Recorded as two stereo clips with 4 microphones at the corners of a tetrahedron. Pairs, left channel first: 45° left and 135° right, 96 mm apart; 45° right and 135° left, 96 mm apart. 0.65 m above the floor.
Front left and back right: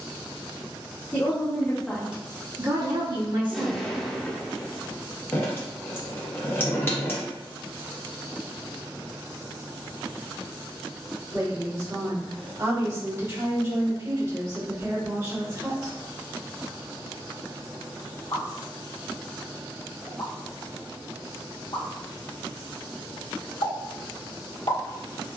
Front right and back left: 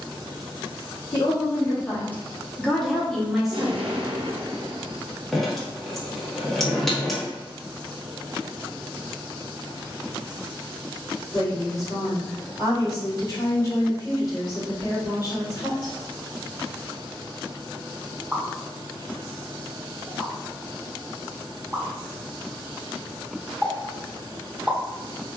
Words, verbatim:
The old woman replied, God help you, my son. Lady was gone, obviously to try and join the fugitives at the Fair Blanchard's hut.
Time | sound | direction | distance
1.1 | a woman speaking | straight ahead | 0.9 m
3.5 | an explosion | 135° left | 0.6 m
5.3 | dripping | 35° left | 0.9 m
11.3 | a woman speaking | 80° right | 1.9 m
18.3 | a pop | 60° left | 1.2 m